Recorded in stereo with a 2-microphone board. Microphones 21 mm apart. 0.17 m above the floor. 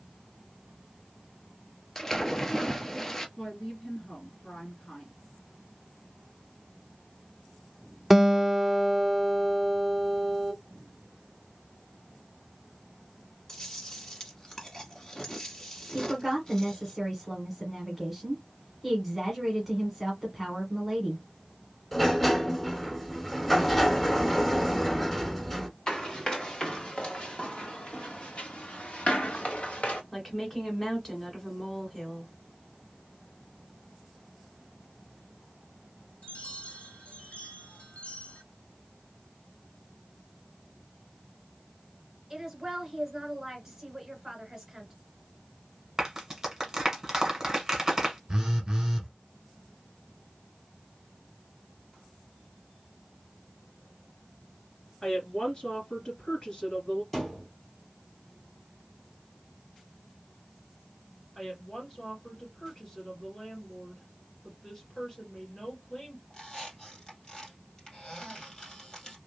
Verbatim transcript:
So I leave him home, for I'm kind. He forgot the necessary slowness of navigation. He exaggerated to himself the power of Milady. Like making a mountain out of a molehill. It is well he is not alive to see what your father has come to. I at once offered to purchase it of the I at once offered to purchase it of the landlord, but this person made no claim.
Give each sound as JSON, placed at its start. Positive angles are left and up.
{"t": 1.9, "sound": "a splash", "side_deg": 20, "distance_m": 0.7}
{"t": 3.4, "sound": "a woman speaking", "side_deg": 40, "distance_m": 2.5}
{"t": 8.1, "sound": "a guitar", "side_deg": 0, "distance_m": 0.5}
{"t": 13.5, "sound": "chewing", "side_deg": 35, "distance_m": 1.1}
{"t": 15.9, "sound": "a woman speaking", "side_deg": -5, "distance_m": 1.3}
{"t": 21.9, "sound": "a sliding door", "side_deg": 20, "distance_m": 1.0}
{"t": 25.9, "sound": "running footsteps", "side_deg": 30, "distance_m": 2.0}
{"t": 30.1, "sound": "a woman speaking", "side_deg": 10, "distance_m": 1.4}
{"t": 36.2, "sound": "a chime", "side_deg": 80, "distance_m": 1.8}
{"t": 42.3, "sound": "a woman speaking", "side_deg": -15, "distance_m": 2.0}
{"t": 46.0, "sound": "a clap", "side_deg": -15, "distance_m": 1.5}
{"t": 48.3, "sound": "a phone buzzing", "side_deg": -30, "distance_m": 1.9}
{"t": 55.0, "sound": "a woman speaking", "side_deg": 35, "distance_m": 2.0}
{"t": 57.1, "sound": "a thud", "side_deg": 10, "distance_m": 2.0}
{"t": 61.4, "sound": "a woman speaking", "side_deg": 15, "distance_m": 2.5}
{"t": 66.3, "sound": "a squeak", "side_deg": 25, "distance_m": 2.5}